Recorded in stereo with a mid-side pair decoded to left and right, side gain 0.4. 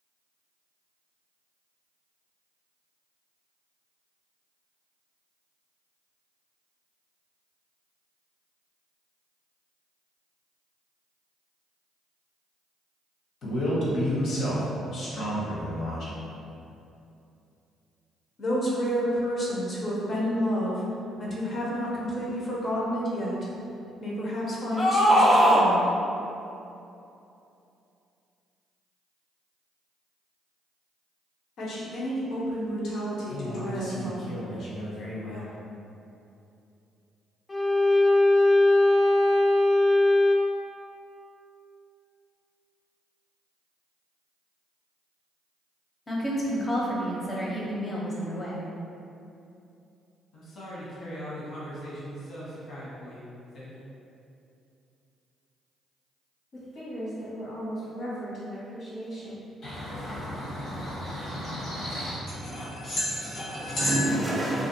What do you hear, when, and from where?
13.4 s a man speaking: 65° left, 0.9 m
18.4 s a woman speaking: 50° left, 0.7 m
24.8 s a scream: 25° left, 0.7 m
31.6 s a woman speaking: 70° left, 0.7 m
33.3 s a man speaking: 65° left, 0.8 m
37.5 s a violin: 30° left, 0.5 m
46.1 s a woman speaking: 30° left, 0.7 m
50.3 s a man speaking: 60° left, 0.9 m
56.5 s a woman speaking: 70° left, 1.1 m
59.6 s a bird: 65° left, 0.9 m
62.3 s cutlery clinking: 65° left, 1.1 m
63.6 s a toilet flushing: 15° right, 0.6 m